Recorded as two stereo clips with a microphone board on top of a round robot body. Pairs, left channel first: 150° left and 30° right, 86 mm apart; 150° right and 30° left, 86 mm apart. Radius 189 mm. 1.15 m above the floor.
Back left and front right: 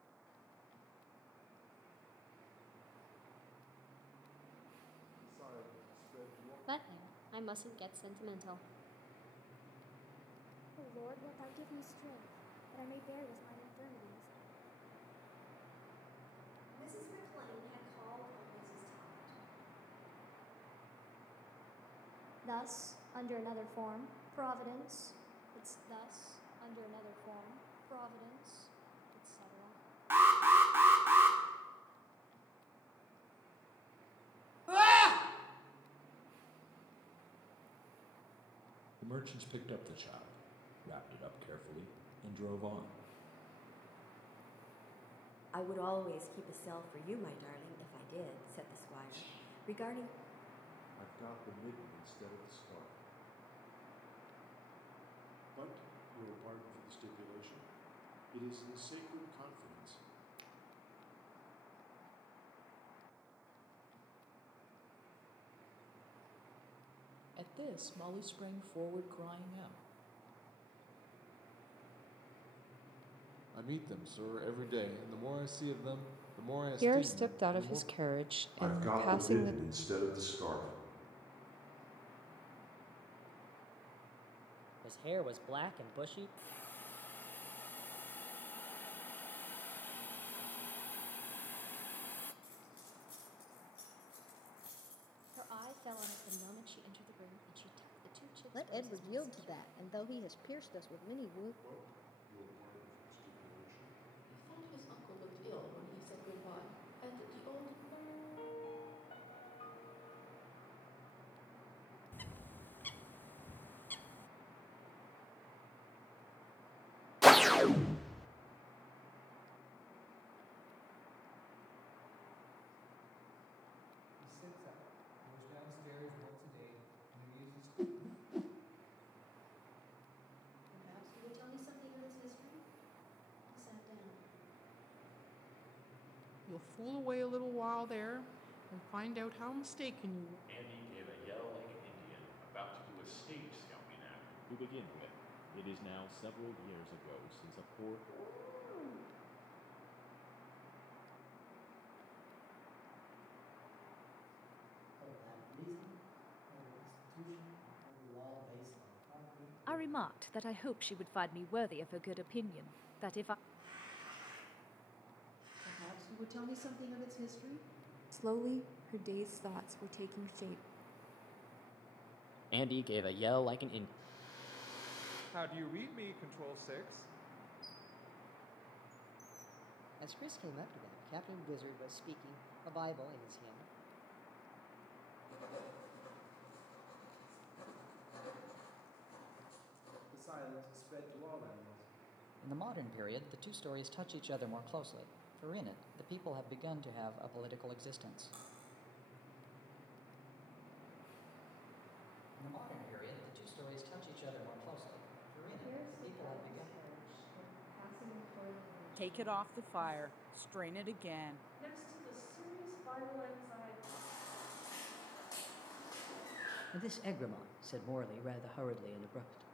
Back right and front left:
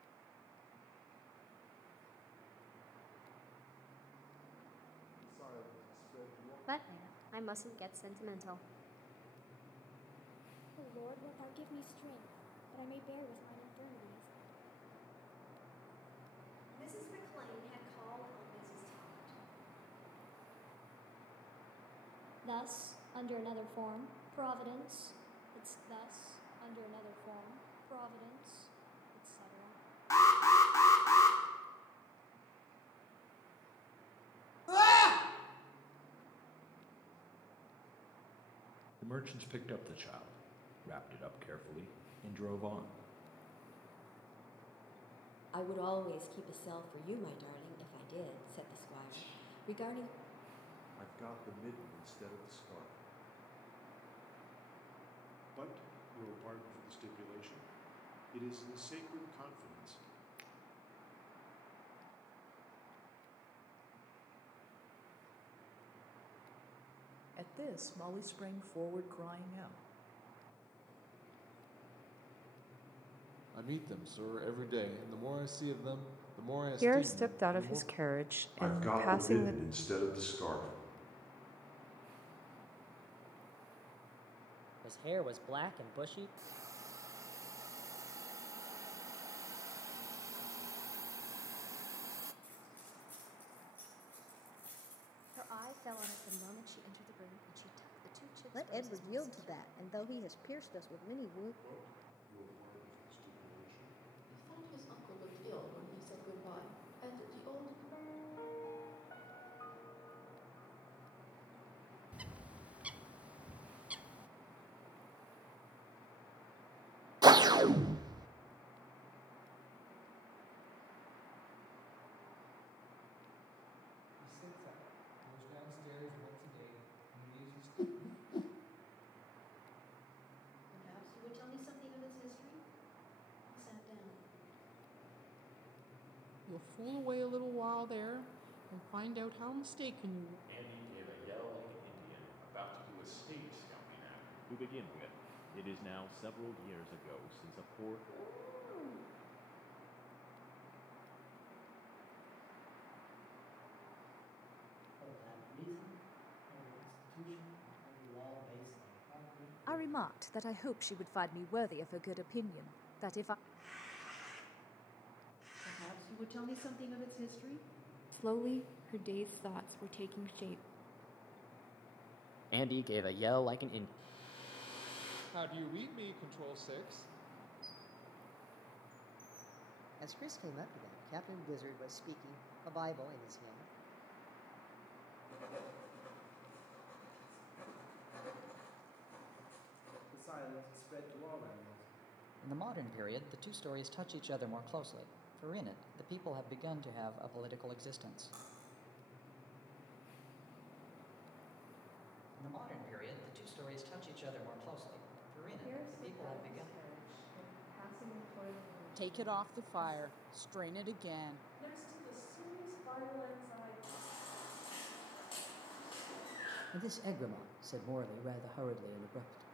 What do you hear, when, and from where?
5.2 s a man speaking: 85° right, 2.5 m; by 6.6 s 110° right, 2.5 m
6.7 s a woman speaking: 25° right, 1.2 m
10.8 s a woman speaking: 160° right, 1.2 m
16.8 s a woman speaking: 65° right, 8 m
22.4 s a woman speaking: 25° left, 1.6 m
25.9 s a woman speaking: 5° left, 1.3 m
30.1 s an alarm: 95° right, 2 m
34.7 s a scream: 105° right, 3 m
39.0 s a man speaking: 45° right, 1.4 m
45.5 s a woman speaking: 145° right, 2.5 m
49.1 s whispering: 90° right, 8.5 m
51.0 s a man speaking: 125° left, 1.9 m
55.6 s a man speaking: 50° right, 3 m
60.4 s a finger snap: 45° right, 1.5 m
67.4 s a woman speaking: 30° right, 1.5 m
73.5 s a man speaking: 5° right, 1.6 m
76.8 s a woman speaking: 35° right, 0.6 m
78.6 s a man speaking: 75° right, 4 m
84.8 s a man speaking: 5° right, 0.6 m
86.4 s a hiss: 80° left, 0.8 m
92.4 s keys jangling: 140° left, 7.5 m
95.3 s a woman speaking: 15° right, 1.6 m
98.5 s a woman speaking: 170° left, 0.7 m
101.6 s a man speaking: 20° left, 6 m
104.3 s a woman speaking: 170° left, 5 m
107.9 s a piano: 155° left, 0.5 m
112.1 s a bird: 95° left, 0.7 m
117.2 s a whoosh: 60° left, 0.7 m
124.2 s a man speaking: 10° left, 9 m
127.8 s a whoosh: 115° right, 0.6 m
130.7 s a woman speaking: 75° right, 6 m
136.5 s a woman speaking: 55° left, 0.7 m
140.5 s a man speaking: 75° left, 5.5 m
144.5 s a man speaking: 135° left, 0.8 m
148.1 s a cat meowing: 175° left, 2 m
155.0 s a man speaking: 80° right, 8 m
159.7 s a woman speaking: 150° right, 0.5 m
163.4 s tearing paper: 60° right, 4.5 m
165.7 s a woman speaking: 80° right, 3.5 m
168.1 s a woman speaking: 80° right, 1.0 m
172.5 s a man speaking: 170° left, 0.7 m
174.0 s a hair dryer: 160° right, 4 m
175.3 s a woman speaking: 35° left, 1.3 m
177.6 s a squeak: 55° left, 2.5 m
180.0 s a man speaking: 15° right, 1.1 m
185.3 s writing: 140° left, 6 m
190.1 s a man speaking: 85° right, 3 m
192.4 s a man speaking: 5° right, 1.1 m
198.3 s cutlery clinking: 15° right, 3.5 m
202.3 s a man speaking: 120° left, 6 m
205.6 s a woman speaking: 40° right, 3 m
209.0 s a woman speaking: 30° left, 0.6 m
211.6 s a woman speaking: 130° right, 8 m
213.8 s a baby crying: 165° right, 6 m
216.7 s a man speaking: 70° left, 1.1 m